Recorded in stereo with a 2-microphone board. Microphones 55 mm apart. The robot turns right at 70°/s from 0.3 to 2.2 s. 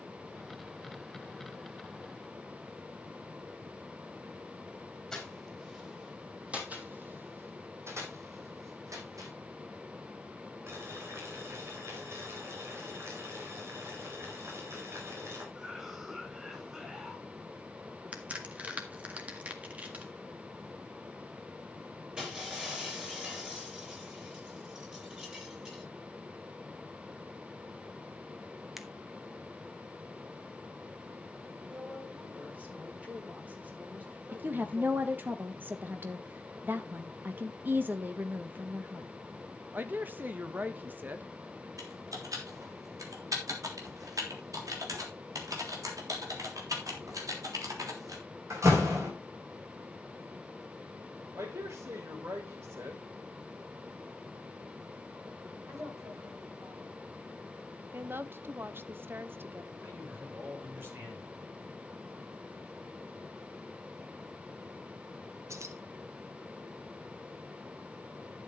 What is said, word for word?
If you have no other trouble, said the hunter, that one I can easily remove from your heart. I dare say you're right, he said. I dare say you're right, he said. I won't take anything from you. They loved to watch the stars together. But you could all understand me.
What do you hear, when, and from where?
5.1 s footsteps: 5° left (ahead or behind), 4 m; by 9.3 s 70° right (ahead or behind), 5 m
10.7 s boiling: 50° right (ahead or behind), 4.5 m
15.6 s a cough: 10° right (ahead or behind), 8.5 m
18.1 s a crack: 25° right (ahead or behind), 1.8 m
22.2 s breaking glass: 15° right (ahead or behind), 8.5 m
28.8 s a finger snap: 5° right (ahead or behind), 1.2 m
31.7 s a woman speaking: 25° right (ahead or behind), 4.5 m
34.3 s a woman speaking: 35° right (ahead or behind), 1.5 m
39.7 s a man speaking: 35° right (ahead or behind), 1.4 m
41.8 s typing on a keyboard: 85° right, 3.5 m
48.5 s a door slam: 60° right (ahead or behind), 5.5 m
51.3 s a man speaking: 55° right (ahead or behind), 5 m
55.7 s a woman speaking: 65° right (ahead or behind), 7 m
57.9 s a woman speaking: 40° right (ahead or behind), 0.8 m
59.8 s a man speaking: 40° right (ahead or behind), 5.5 m
65.5 s keys jangling: 60° right (ahead or behind), 1.3 m